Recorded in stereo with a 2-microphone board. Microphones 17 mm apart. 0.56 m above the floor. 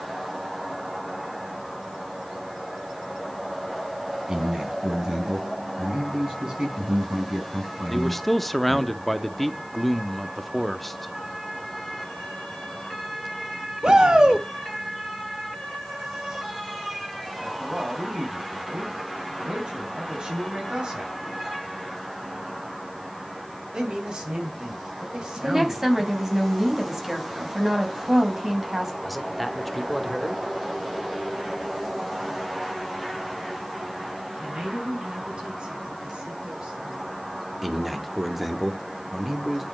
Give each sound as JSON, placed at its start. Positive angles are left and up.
{"t": 4.3, "sound": "a man speaking", "side_deg": -45, "distance_m": 4.0}
{"t": 7.9, "sound": "a man speaking", "side_deg": 10, "distance_m": 0.7}
{"t": 13.8, "sound": "a shout", "side_deg": -55, "distance_m": 1.6}
{"t": 17.4, "sound": "a man speaking", "side_deg": -70, "distance_m": 4.0}
{"t": 23.7, "sound": "a man speaking", "side_deg": -60, "distance_m": 4.0}
{"t": 25.4, "sound": "a woman speaking", "side_deg": -25, "distance_m": 3.5}
{"t": 29.0, "sound": "a man speaking", "side_deg": 0, "distance_m": 1.6}
{"t": 34.4, "sound": "a woman speaking", "side_deg": -80, "distance_m": 5.5}
{"t": 37.6, "sound": "a man speaking", "side_deg": -10, "distance_m": 1.8}